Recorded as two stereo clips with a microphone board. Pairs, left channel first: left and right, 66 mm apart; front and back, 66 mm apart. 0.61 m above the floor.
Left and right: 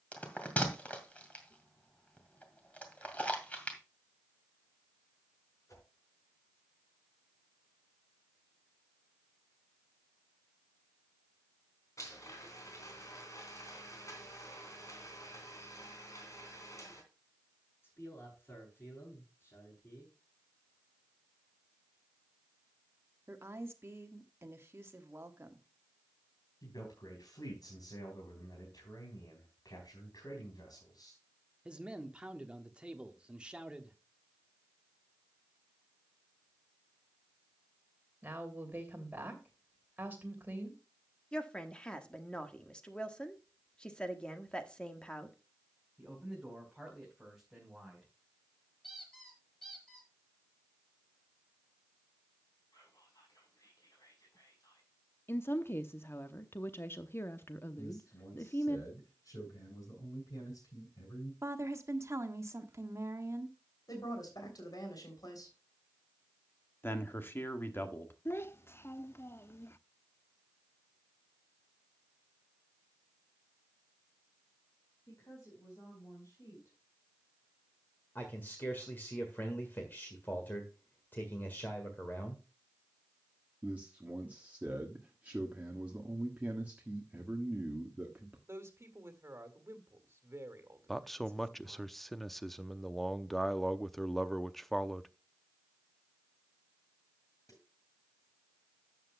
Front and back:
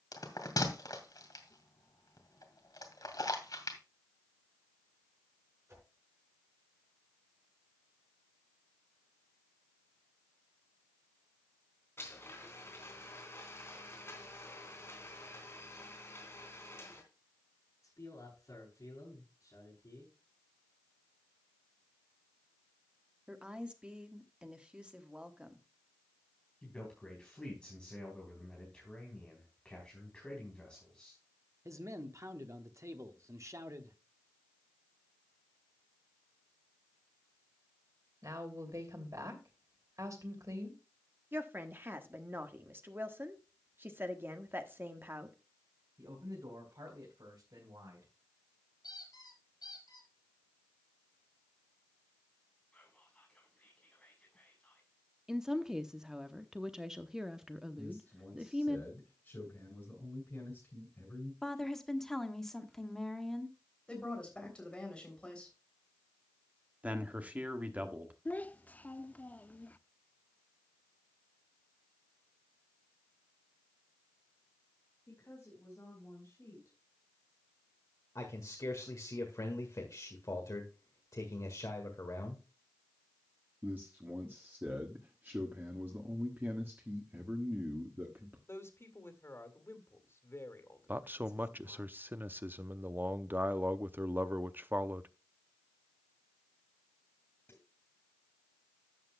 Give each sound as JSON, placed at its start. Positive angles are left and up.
{"t": 0.1, "sound": "a bell", "azimuth_deg": 20, "distance_m": 2.0}
{"t": 5.7, "sound": "a whoosh", "azimuth_deg": 130, "distance_m": 5.0}
{"t": 12.0, "sound": "a blender", "azimuth_deg": 55, "distance_m": 3.5}
{"t": 17.8, "sound": "a man speaking", "azimuth_deg": 40, "distance_m": 6.5}
{"t": 23.3, "sound": "a woman speaking", "azimuth_deg": -115, "distance_m": 1.3}
{"t": 26.6, "sound": "a man speaking", "azimuth_deg": 75, "distance_m": 4.0}
{"t": 31.6, "sound": "a man speaking", "azimuth_deg": -160, "distance_m": 1.2}
{"t": 38.2, "sound": "a woman speaking", "azimuth_deg": -150, "distance_m": 2.5}
{"t": 41.3, "sound": "a woman speaking", "azimuth_deg": 155, "distance_m": 1.3}
{"t": 46.0, "sound": "a man speaking", "azimuth_deg": 180, "distance_m": 4.0}
{"t": 48.8, "sound": "a squeak", "azimuth_deg": 5, "distance_m": 5.5}
{"t": 52.7, "sound": "whispering", "azimuth_deg": 75, "distance_m": 6.0}
{"t": 55.3, "sound": "a woman speaking", "azimuth_deg": 105, "distance_m": 0.7}
{"t": 57.8, "sound": "a man speaking", "azimuth_deg": 65, "distance_m": 8.0}
{"t": 61.4, "sound": "a woman speaking", "azimuth_deg": -85, "distance_m": 1.4}
{"t": 63.9, "sound": "a woman speaking", "azimuth_deg": 75, "distance_m": 3.0}
{"t": 66.8, "sound": "a man speaking", "azimuth_deg": 125, "distance_m": 1.4}
{"t": 68.2, "sound": "a child speaking", "azimuth_deg": 55, "distance_m": 0.5}
{"t": 75.1, "sound": "a woman speaking", "azimuth_deg": 55, "distance_m": 4.0}
{"t": 78.2, "sound": "a man speaking", "azimuth_deg": 30, "distance_m": 1.8}
{"t": 83.6, "sound": "a man speaking", "azimuth_deg": -140, "distance_m": 1.3}
{"t": 88.5, "sound": "a man speaking", "azimuth_deg": -45, "distance_m": 1.9}
{"t": 90.9, "sound": "a man speaking", "azimuth_deg": 175, "distance_m": 0.6}
{"t": 97.5, "sound": "a snare drum", "azimuth_deg": 60, "distance_m": 8.5}